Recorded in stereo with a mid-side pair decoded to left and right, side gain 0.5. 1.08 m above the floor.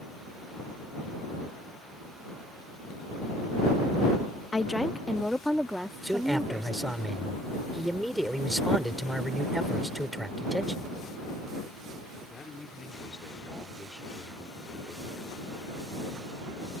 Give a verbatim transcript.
I drank and wrote upon the glass. Soon after I saw Manuel, he immediately responded to my renewed efforts to attract attention.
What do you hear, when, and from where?
4.5 s a woman speaking: 20° left; by 6.8 s 10° right
6.0 s a man speaking: 5° right
12.3 s a man speaking: 20° left